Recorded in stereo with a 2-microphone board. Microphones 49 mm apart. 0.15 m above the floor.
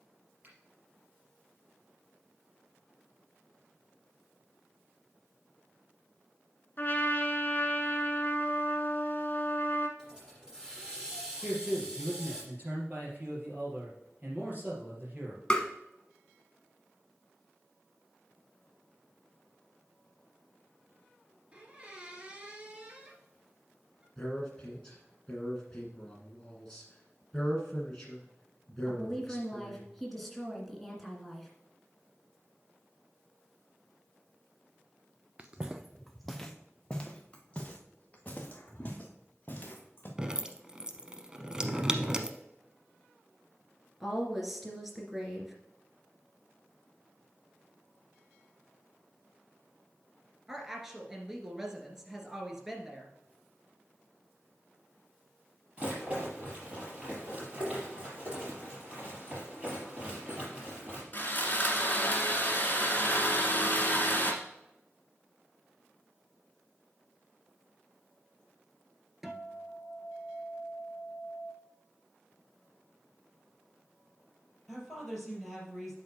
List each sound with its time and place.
0.4 s a finger snap: 35° right (ahead or behind), 4 m
6.8 s a trumpet: 40° left (ahead or behind), 0.9 m
10.0 s a hiss: 15° right (ahead or behind), 4.5 m
11.4 s a man speaking: 35° right (ahead or behind), 3.5 m
15.5 s tapping: 20° left (ahead or behind), 1.1 m
21.5 s a squeak: 20° right (ahead or behind), 1.4 m
24.2 s a man speaking: 15° left (ahead or behind), 1.5 m
28.9 s a woman speaking: centre (ahead or behind), 2 m
35.4 s footsteps: 25° right (ahead or behind), 0.6 m; by 40.1 s 35° left (ahead or behind), 3 m
40.2 s dripping: 15° right (ahead or behind), 0.7 m
44.0 s a woman speaking: 5° right (ahead or behind), 2 m
50.5 s a woman speaking: 10° right (ahead or behind), 1.9 m
55.8 s a rattle: 25° right (ahead or behind), 4.5 m
61.1 s sawing: 40° left (ahead or behind), 1.5 m
69.2 s a guitar: 5° right (ahead or behind), 1.2 m
74.7 s a woman speaking: 5° left (ahead or behind), 3.5 m